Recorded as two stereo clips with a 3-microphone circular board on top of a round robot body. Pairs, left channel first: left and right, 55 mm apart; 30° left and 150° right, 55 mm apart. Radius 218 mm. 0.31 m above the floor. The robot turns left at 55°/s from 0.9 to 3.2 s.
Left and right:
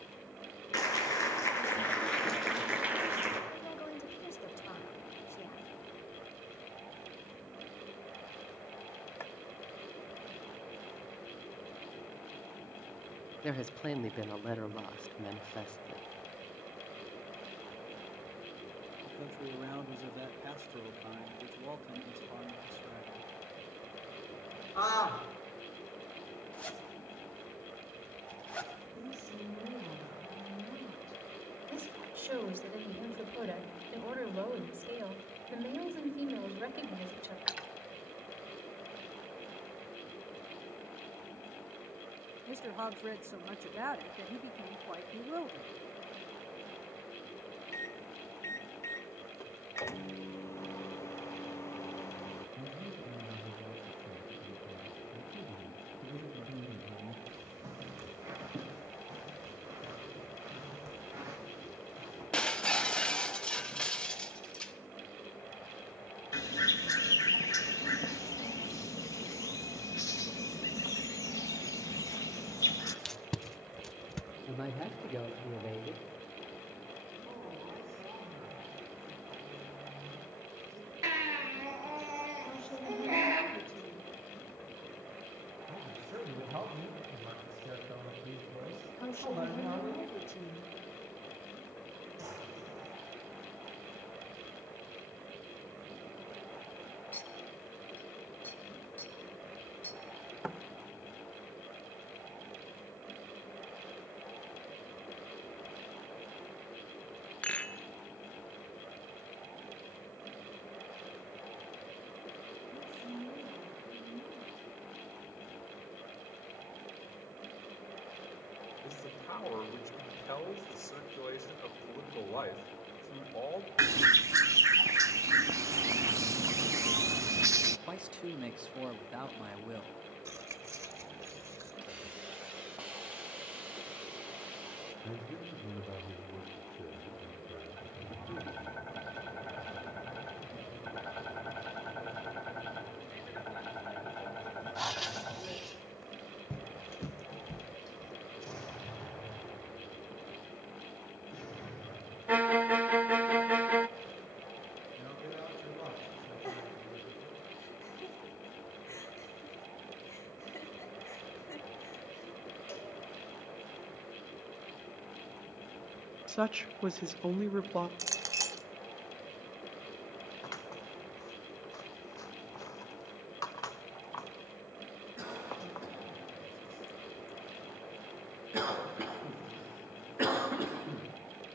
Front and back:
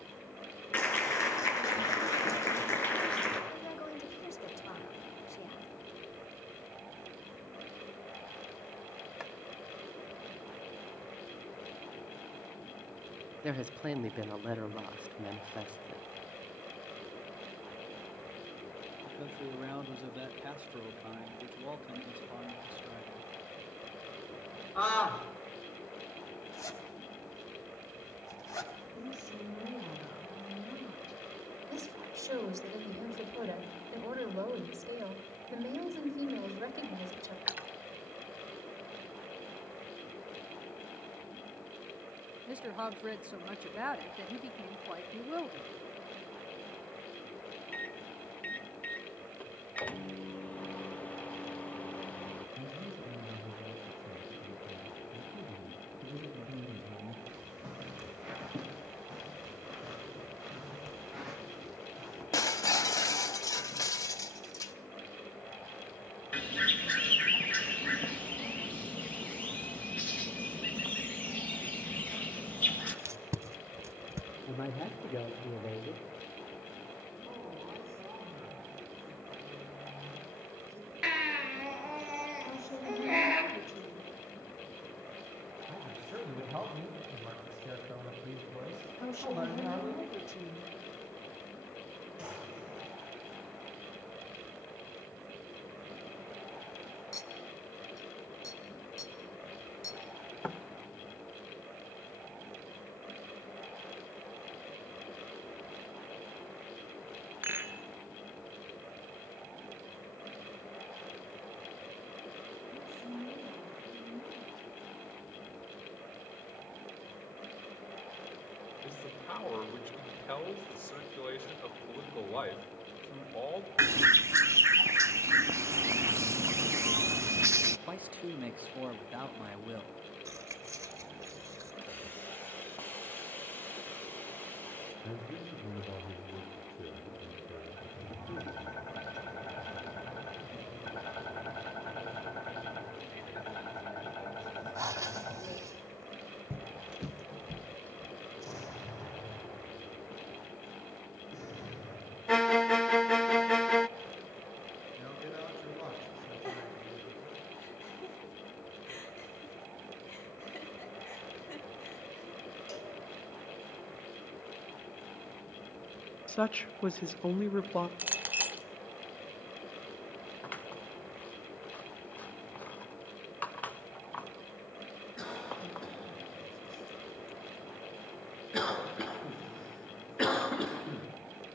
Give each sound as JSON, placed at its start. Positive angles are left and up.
{"t": 0.7, "sound": "a clap", "azimuth_deg": 85, "distance_m": 6.0}
{"t": 3.5, "sound": "a woman speaking", "azimuth_deg": 55, "distance_m": 2.5}
{"t": 9.2, "sound": "chopping", "azimuth_deg": 130, "distance_m": 1.6}
{"t": 13.4, "sound": "a woman speaking", "azimuth_deg": 155, "distance_m": 1.0}
{"t": 19.1, "sound": "a man speaking", "azimuth_deg": -95, "distance_m": 1.9}
{"t": 24.8, "sound": "a scream", "azimuth_deg": 95, "distance_m": 2.5}
{"t": 26.5, "sound": "a zipper", "azimuth_deg": 20, "distance_m": 4.0}
{"t": 28.9, "sound": "a woman speaking", "azimuth_deg": -75, "distance_m": 7.5}
{"t": 31.7, "sound": "a woman speaking", "azimuth_deg": -135, "distance_m": 2.5}
{"t": 37.5, "sound": "a splash", "azimuth_deg": -135, "distance_m": 1.7}
{"t": 42.5, "sound": "a woman speaking", "azimuth_deg": -95, "distance_m": 1.1}
{"t": 47.7, "sound": "a microwave", "azimuth_deg": 90, "distance_m": 1.0}
{"t": 52.6, "sound": "a man speaking", "azimuth_deg": -125, "distance_m": 4.0}
{"t": 57.3, "sound": "footsteps", "azimuth_deg": -80, "distance_m": 6.5}
{"t": 62.3, "sound": "breaking glass", "azimuth_deg": 15, "distance_m": 1.1}
{"t": 66.3, "sound": "a bird", "azimuth_deg": 95, "distance_m": 1.9}
{"t": 73.0, "sound": "tape being pulled", "azimuth_deg": 175, "distance_m": 0.6}
{"t": 74.5, "sound": "a man speaking", "azimuth_deg": 0, "distance_m": 2.0}
{"t": 77.2, "sound": "a woman speaking", "azimuth_deg": -105, "distance_m": 6.0}
{"t": 81.0, "sound": "a baby crying", "azimuth_deg": -75, "distance_m": 5.5}
{"t": 82.4, "sound": "a woman speaking", "azimuth_deg": 10, "distance_m": 6.5}
{"t": 85.7, "sound": "a man speaking", "azimuth_deg": -80, "distance_m": 4.0}
{"t": 89.0, "sound": "a woman speaking", "azimuth_deg": 55, "distance_m": 2.0}
{"t": 92.2, "sound": "a drawer", "azimuth_deg": -80, "distance_m": 8.5}
{"t": 97.1, "sound": "a clink", "azimuth_deg": 30, "distance_m": 3.5}
{"t": 100.4, "sound": "knocking", "azimuth_deg": -10, "distance_m": 0.8}
{"t": 107.4, "sound": "a rattle", "azimuth_deg": 155, "distance_m": 0.9}
{"t": 112.7, "sound": "a woman speaking", "azimuth_deg": -55, "distance_m": 6.0}
{"t": 118.8, "sound": "a man speaking", "azimuth_deg": 85, "distance_m": 3.0}
{"t": 123.8, "sound": "a bird", "azimuth_deg": -115, "distance_m": 0.5}
{"t": 127.9, "sound": "a man speaking", "azimuth_deg": -135, "distance_m": 1.2}
{"t": 130.2, "sound": "keys jangling", "azimuth_deg": -120, "distance_m": 4.0}
{"t": 131.8, "sound": "a hiss", "azimuth_deg": -25, "distance_m": 2.5}
{"t": 135.0, "sound": "a man speaking", "azimuth_deg": 15, "distance_m": 2.5}
{"t": 137.8, "sound": "tapping", "azimuth_deg": 25, "distance_m": 5.0}
{"t": 144.8, "sound": "breathing", "azimuth_deg": -175, "distance_m": 1.3}
{"t": 146.5, "sound": "footsteps", "azimuth_deg": 160, "distance_m": 0.6}
{"t": 148.4, "sound": "an explosion", "azimuth_deg": 10, "distance_m": 7.0}
{"t": 152.3, "sound": "a violin", "azimuth_deg": -45, "distance_m": 0.7}
{"t": 155.0, "sound": "a man speaking", "azimuth_deg": -50, "distance_m": 7.0}
{"t": 156.4, "sound": "a giggle", "azimuth_deg": 70, "distance_m": 3.0}
{"t": 162.7, "sound": "a cowbell", "azimuth_deg": 40, "distance_m": 4.5}
{"t": 166.3, "sound": "a woman speaking", "azimuth_deg": -25, "distance_m": 1.0}
{"t": 168.0, "sound": "a clink", "azimuth_deg": -95, "distance_m": 0.7}
{"t": 170.4, "sound": "scissors", "azimuth_deg": 90, "distance_m": 1.0}
{"t": 175.2, "sound": "a cough", "azimuth_deg": -45, "distance_m": 6.5}